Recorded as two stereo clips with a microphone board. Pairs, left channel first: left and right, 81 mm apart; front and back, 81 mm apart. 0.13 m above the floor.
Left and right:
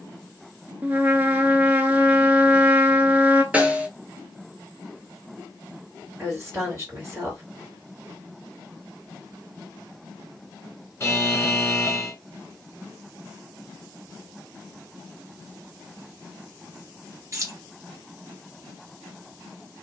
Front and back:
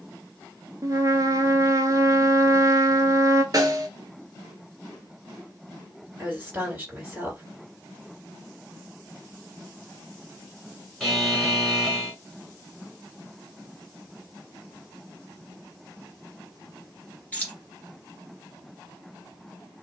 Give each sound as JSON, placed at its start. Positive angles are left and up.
{"t": 0.8, "sound": "a trumpet", "azimuth_deg": -155, "distance_m": 0.6}
{"t": 3.5, "sound": "a snare drum", "azimuth_deg": -160, "distance_m": 0.8}
{"t": 6.2, "sound": "a woman speaking", "azimuth_deg": -125, "distance_m": 2.5}
{"t": 11.0, "sound": "a buzzer", "azimuth_deg": 80, "distance_m": 1.1}
{"t": 17.3, "sound": "keys jangling", "azimuth_deg": -65, "distance_m": 1.1}